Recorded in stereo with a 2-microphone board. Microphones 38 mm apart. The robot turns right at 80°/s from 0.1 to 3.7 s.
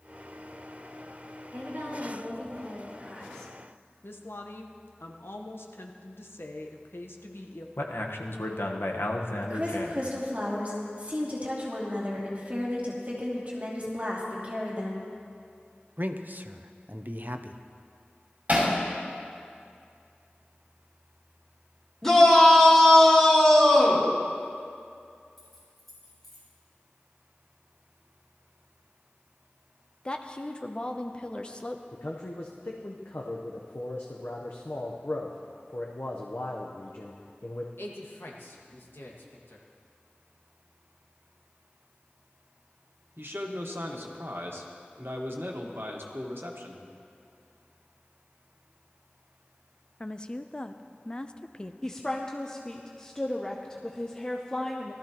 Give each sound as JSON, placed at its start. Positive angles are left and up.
{"t": 1.5, "sound": "a woman speaking", "azimuth_deg": -135, "distance_m": 5.0}
{"t": 4.0, "sound": "a woman speaking", "side_deg": 80, "distance_m": 1.1}
{"t": 7.8, "sound": "a man speaking", "side_deg": 85, "distance_m": 1.3}
{"t": 9.4, "sound": "a woman speaking", "side_deg": -40, "distance_m": 2.5}
{"t": 16.0, "sound": "a man speaking", "side_deg": -55, "distance_m": 0.6}
{"t": 18.5, "sound": "hammering", "side_deg": -45, "distance_m": 3.0}
{"t": 22.0, "sound": "a shout", "side_deg": 10, "distance_m": 3.0}
{"t": 25.4, "sound": "keys jangling", "side_deg": 5, "distance_m": 5.5}
{"t": 30.1, "sound": "a woman speaking", "side_deg": 25, "distance_m": 0.8}
{"t": 31.9, "sound": "a man speaking", "side_deg": 80, "distance_m": 0.9}
{"t": 37.8, "sound": "a man speaking", "side_deg": 75, "distance_m": 2.0}
{"t": 43.2, "sound": "a man speaking", "side_deg": -80, "distance_m": 1.4}
{"t": 50.0, "sound": "a woman speaking", "side_deg": 25, "distance_m": 0.5}
{"t": 51.8, "sound": "a woman speaking", "side_deg": 20, "distance_m": 0.7}